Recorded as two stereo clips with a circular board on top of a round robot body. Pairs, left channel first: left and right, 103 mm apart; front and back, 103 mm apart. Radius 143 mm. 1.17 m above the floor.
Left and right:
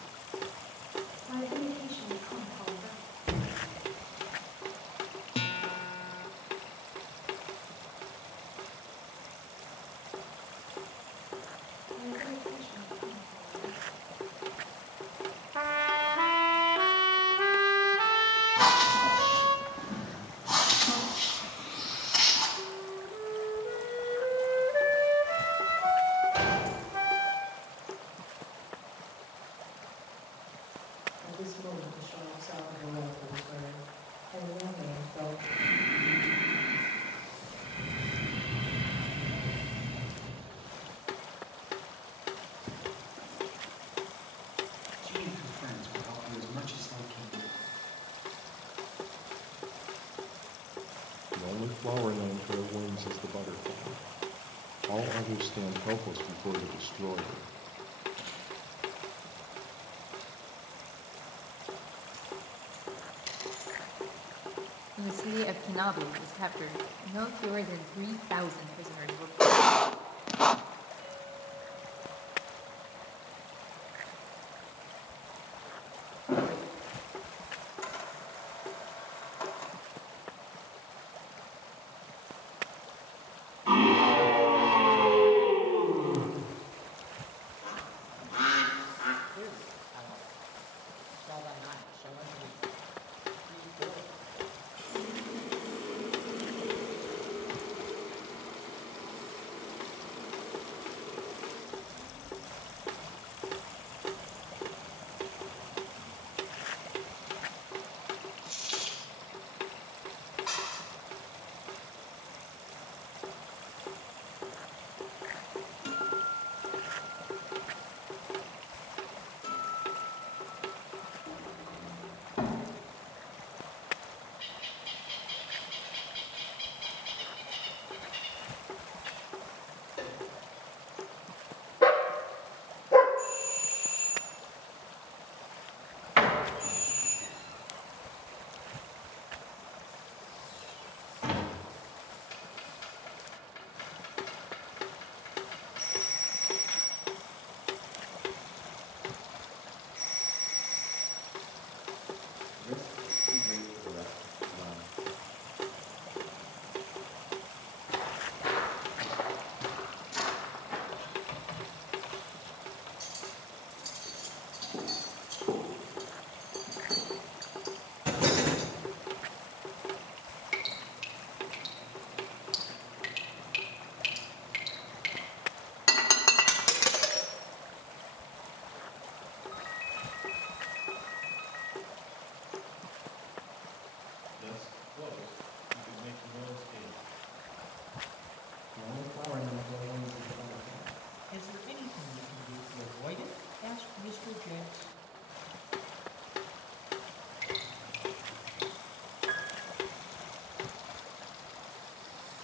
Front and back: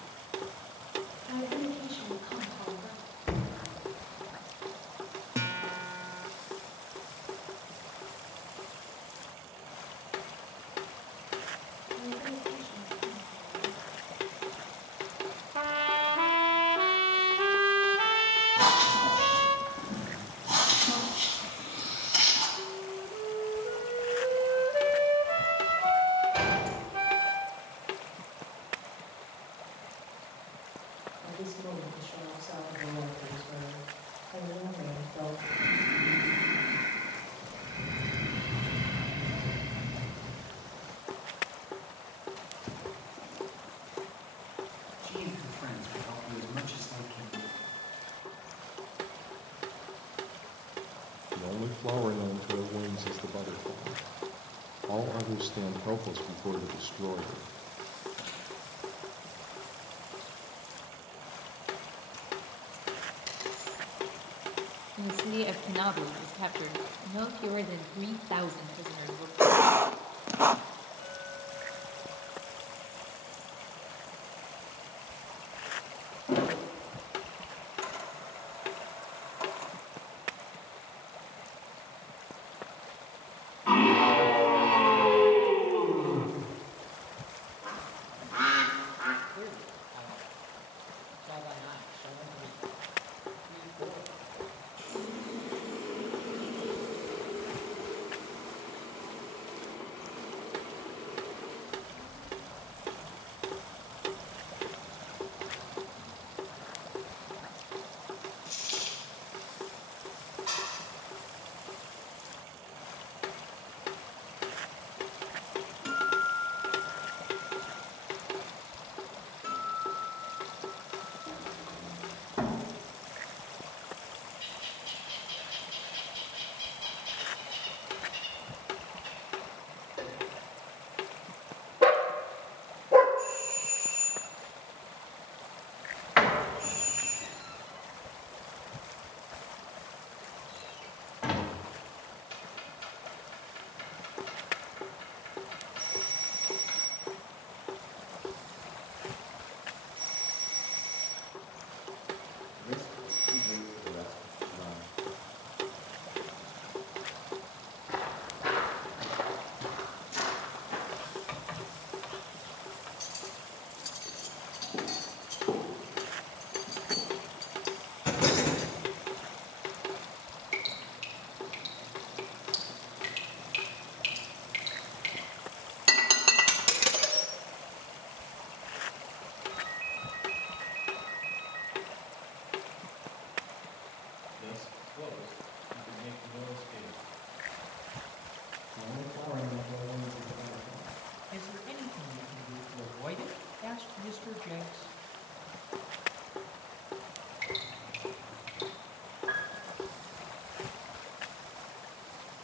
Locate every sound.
1.3 s a woman speaking: 145° right, 4.5 m
3.3 s a thud: 70° right, 1.3 m
5.3 s a guitar: 115° left, 0.6 m
11.9 s a woman speaking: 125° right, 4 m
15.6 s a trumpet: 145° right, 0.5 m
18.6 s breathing: 175° left, 1.7 m
22.6 s a flute: 145° right, 1.2 m
26.3 s a door slam: 100° right, 5 m
31.2 s a woman speaking: 145° right, 3 m
35.4 s breathing: 125° right, 0.7 m
42.4 s a drawer: 85° right, 0.9 m
45.0 s a man speaking: 115° right, 3 m
47.3 s a guitar: 85° right, 3 m
51.4 s a man speaking: 135° right, 0.7 m
58.1 s chewing: 60° right, 3 m
63.3 s a dropped coin: 135° left, 2 m
65.0 s a woman speaking: 145° right, 0.7 m
69.4 s writing: 160° left, 0.5 m
71.0 s a clink: 175° right, 3.5 m
76.3 s a thud: 30° left, 0.9 m
77.6 s a camera shutter: 155° left, 2 m
83.7 s a scream: 75° right, 3 m
87.6 s a bird: 120° left, 2.5 m
89.3 s a man speaking: 145° right, 1.1 m
94.8 s a running tap: 170° left, 6 m
101.7 s a child speaking: 130° right, 3 m
108.5 s a dropped coin: 60° right, 1.3 m
110.5 s dishes clattering: 175° right, 3.5 m
115.8 s a guitar: 105° left, 2.5 m
119.4 s a guitar: 130° left, 4 m
121.3 s a sliding door: 125° left, 1.9 m
124.4 s a bird: 130° right, 2.5 m
130.0 s a piano: 130° left, 1.5 m
131.8 s a dog barking: 140° left, 0.6 m
133.2 s a doorbell: 125° left, 6 m
136.2 s a door slam: 95° right, 2.5 m
142.3 s ticking: 145° left, 1.9 m
145.8 s a doorbell: 155° left, 0.6 m
152.6 s a man speaking: 60° right, 1.9 m
157.9 s footsteps: 125° left, 3 m; by 160.8 s 165° right, 2.5 m
160.9 s writing: 100° left, 1.4 m
163.0 s cutlery clinking: 55° right, 2.5 m
168.1 s an explosion: 50° right, 2 m
170.5 s dripping: 175° right, 1.4 m
175.9 s breaking glass: 150° left, 0.9 m
179.5 s a ringtone: 165° left, 0.8 m
184.4 s a man speaking: 80° right, 2.0 m
188.8 s a man speaking: 155° right, 1.5 m
191.3 s a man speaking: 95° left, 1.5 m
197.4 s dripping: 110° left, 2.5 m
199.3 s a piano: 120° right, 2 m